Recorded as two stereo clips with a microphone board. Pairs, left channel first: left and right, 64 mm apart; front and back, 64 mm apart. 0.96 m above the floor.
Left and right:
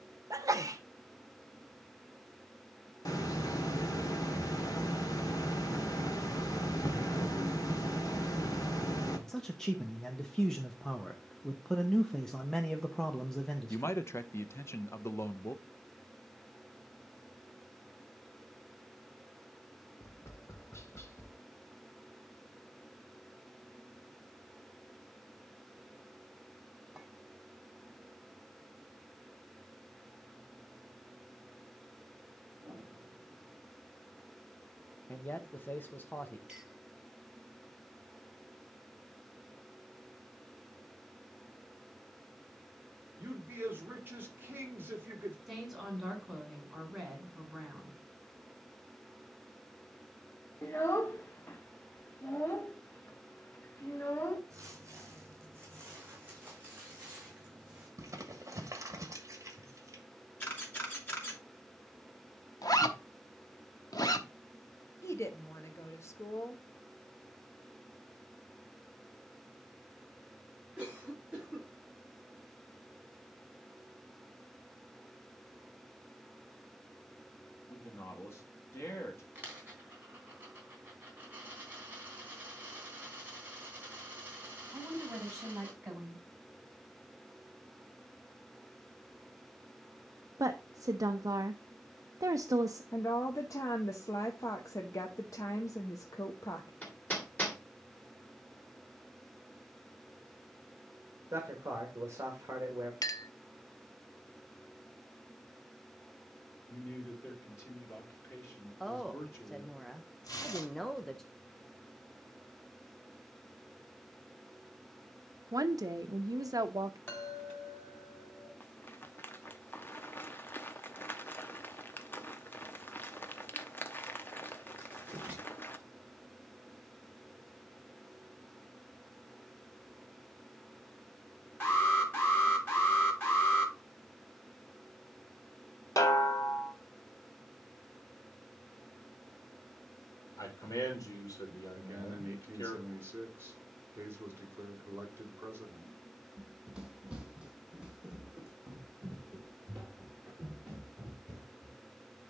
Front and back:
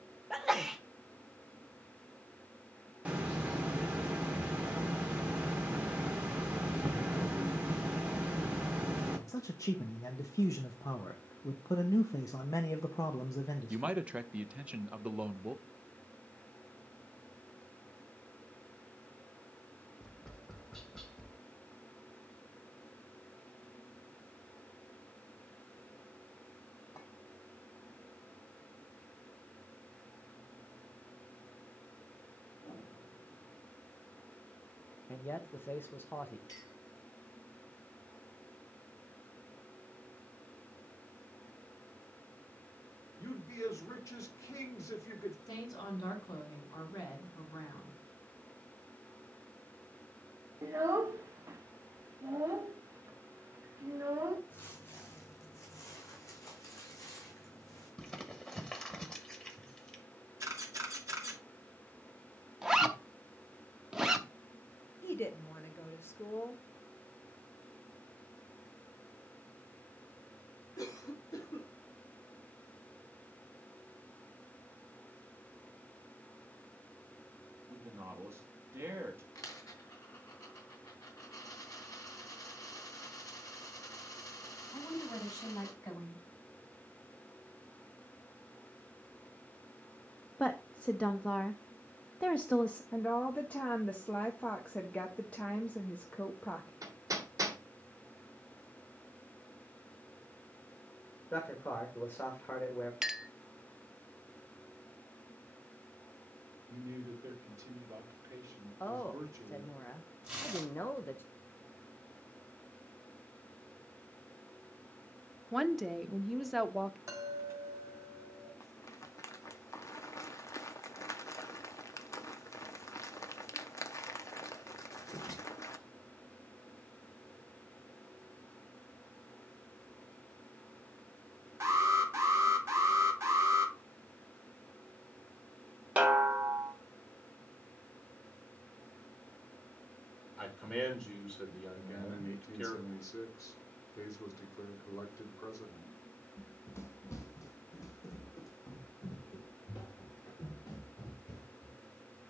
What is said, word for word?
Such a cheapening and diffusion of power would put a new face on many of the problems of industry. You might attract the attention of the lone wolf. And yet the face was haughty. You'd be as rich as kings if you could... Stains on dark clothing are red or brown. No. No. No. He didn't want to go to school. The Nautilus dared. I wonder whether she'll like going. But, said Dunflower, there is still a... And all the time the sly fox had got the Times in his coat pocket. Doctor Clark, who was soft-hearted, where... You knew that their continued occupation oh, was virtually... said Nora. I didn't know that... One day, when he was out walking... I command you, said the young man, in eighteen seventy-six, Hayes was declared elected president.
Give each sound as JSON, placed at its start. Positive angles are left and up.
{"t": 0.3, "sound": "a sneeze", "azimuth_deg": -95, "distance_m": 0.9}
{"t": 3.0, "sound": "a hiss", "azimuth_deg": 110, "distance_m": 1.7}
{"t": 9.3, "sound": "a man speaking", "azimuth_deg": 10, "distance_m": 0.7}
{"t": 13.7, "sound": "a man speaking", "azimuth_deg": 115, "distance_m": 0.6}
{"t": 20.0, "sound": "tapping", "azimuth_deg": 80, "distance_m": 1.2}
{"t": 27.0, "sound": "a clink", "azimuth_deg": -10, "distance_m": 1.6}
{"t": 32.6, "sound": "a piano", "azimuth_deg": -20, "distance_m": 5.5}
{"t": 35.1, "sound": "a man speaking", "azimuth_deg": 40, "distance_m": 0.8}
{"t": 36.5, "sound": "a clink", "azimuth_deg": -15, "distance_m": 4.5}
{"t": 43.2, "sound": "a man speaking", "azimuth_deg": -35, "distance_m": 2.0}
{"t": 45.5, "sound": "a woman speaking", "azimuth_deg": -5, "distance_m": 4.0}
{"t": 50.6, "sound": "a child speaking", "azimuth_deg": 140, "distance_m": 0.7}
{"t": 54.5, "sound": "footsteps", "azimuth_deg": -55, "distance_m": 3.0}
{"t": 58.0, "sound": "crumpling", "azimuth_deg": -75, "distance_m": 1.4}
{"t": 60.4, "sound": "a camera shutter", "azimuth_deg": 145, "distance_m": 2.5}
{"t": 62.6, "sound": "a zipper", "azimuth_deg": 100, "distance_m": 0.9}
{"t": 65.0, "sound": "a woman speaking", "azimuth_deg": 50, "distance_m": 1.1}
{"t": 70.8, "sound": "a cough", "azimuth_deg": -15, "distance_m": 2.0}
{"t": 77.7, "sound": "a man speaking", "azimuth_deg": 130, "distance_m": 1.7}
{"t": 79.3, "sound": "a dropped coin", "azimuth_deg": -30, "distance_m": 3.0}
{"t": 84.7, "sound": "a woman speaking", "azimuth_deg": -30, "distance_m": 6.5}
{"t": 90.4, "sound": "a woman speaking", "azimuth_deg": -70, "distance_m": 0.6}
{"t": 92.9, "sound": "a woman speaking", "azimuth_deg": 65, "distance_m": 0.8}
{"t": 96.8, "sound": "hammering", "azimuth_deg": 150, "distance_m": 2.0}
{"t": 101.3, "sound": "a man speaking", "azimuth_deg": -55, "distance_m": 1.6}
{"t": 103.0, "sound": "a clink", "azimuth_deg": 100, "distance_m": 0.7}
{"t": 106.7, "sound": "a man speaking", "azimuth_deg": 135, "distance_m": 3.0}
{"t": 108.8, "sound": "a woman speaking", "azimuth_deg": 10, "distance_m": 0.6}
{"t": 110.2, "sound": "tearing paper", "azimuth_deg": 105, "distance_m": 2.5}
{"t": 115.5, "sound": "a woman speaking", "azimuth_deg": -90, "distance_m": 0.7}
{"t": 117.1, "sound": "a chime", "azimuth_deg": 145, "distance_m": 2.0}
{"t": 118.6, "sound": "a rattle", "azimuth_deg": 35, "distance_m": 0.7}
{"t": 124.8, "sound": "writing", "azimuth_deg": -30, "distance_m": 2.0}
{"t": 131.6, "sound": "an alarm", "azimuth_deg": 140, "distance_m": 2.5}
{"t": 136.0, "sound": "a snare drum", "azimuth_deg": 110, "distance_m": 1.3}
{"t": 140.4, "sound": "a man speaking", "azimuth_deg": 80, "distance_m": 2.0}
{"t": 141.8, "sound": "a man speaking", "azimuth_deg": -35, "distance_m": 2.0}
{"t": 146.4, "sound": "running footsteps", "azimuth_deg": -30, "distance_m": 1.2}